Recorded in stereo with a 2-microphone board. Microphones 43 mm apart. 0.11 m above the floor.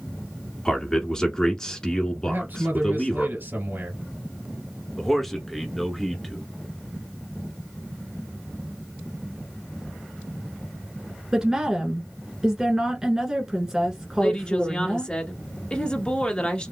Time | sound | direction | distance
0.7 | a man speaking | 15° left (ahead or behind) | 1.3 m
2.3 | a man speaking | 50° right (ahead or behind) | 2.5 m
5.0 | a man speaking | 5° left (ahead or behind) | 1.1 m
11.3 | a woman speaking | 10° right (ahead or behind) | 1.1 m
14.2 | a woman speaking | 25° left (ahead or behind) | 1.2 m